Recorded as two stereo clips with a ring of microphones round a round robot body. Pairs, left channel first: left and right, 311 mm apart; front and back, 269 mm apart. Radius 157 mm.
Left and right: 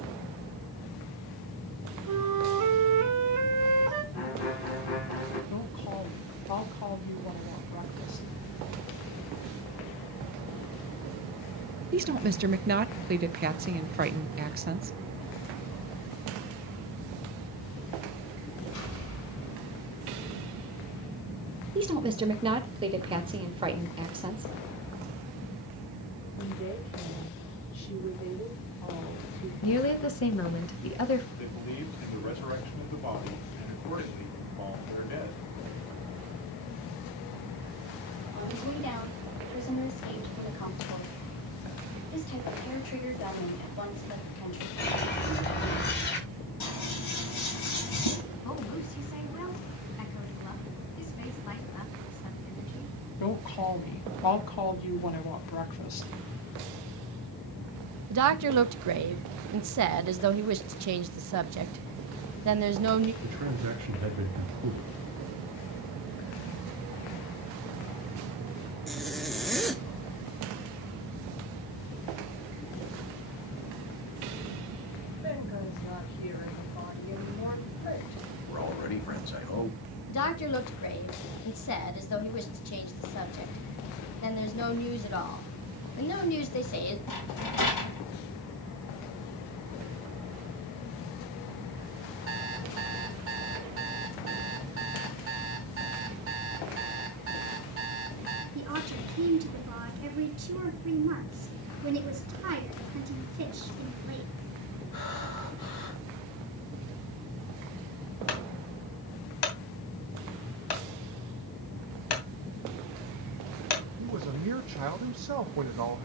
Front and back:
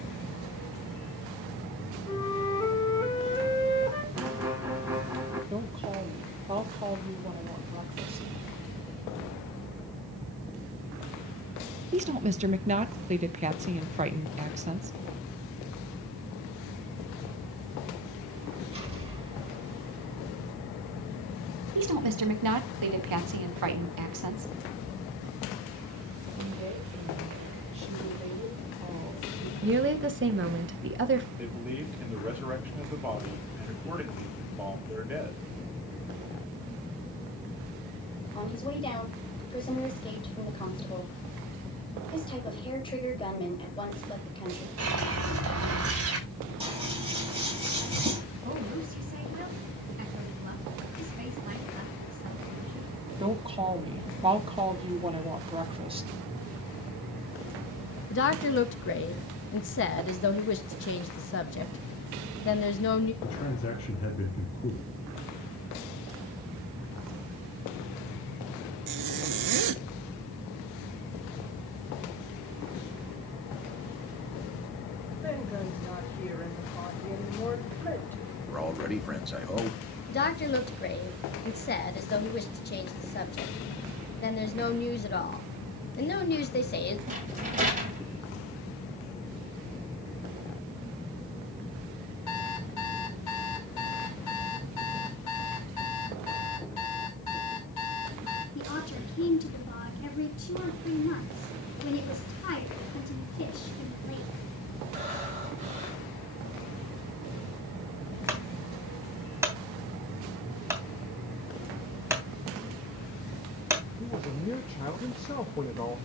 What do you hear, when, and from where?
2.1 s a flute: 75° right, 1.5 m
4.1 s a violin: 100° left, 3.5 m
5.5 s a woman speaking: 110° left, 2 m
11.9 s a woman speaking: 130° right, 0.8 m
18.7 s an explosion: 110° left, 8.5 m
21.8 s a woman speaking: 165° right, 1.3 m
26.4 s a woman speaking: 110° left, 8 m
29.6 s a woman speaking: 135° left, 1.6 m
31.4 s a man speaking: 95° left, 7 m
38.3 s a woman speaking: 70° left, 5.5 m
44.8 s a whoosh: 150° left, 5 m
46.6 s scissors: 110° left, 8.5 m
48.3 s a woman speaking: 120° left, 7.5 m
53.2 s a woman speaking: 110° left, 2.5 m
58.1 s a woman speaking: 50° right, 0.7 m
63.2 s a man speaking: 60° right, 2.5 m
68.9 s a zipper: straight behind, 0.7 m
75.2 s a woman speaking: 85° left, 4.5 m
78.5 s a man speaking: 90° left, 2.5 m
80.1 s a woman speaking: 50° left, 2 m
87.1 s a rattle: 115° left, 7 m
92.3 s an alarm clock: 40° right, 2 m
98.5 s a woman speaking: 50° right, 3.5 m
104.9 s breathing: 115° left, 6 m
108.3 s a clunk: 100° left, 2.5 m
114.0 s a man speaking: 75° right, 1.0 m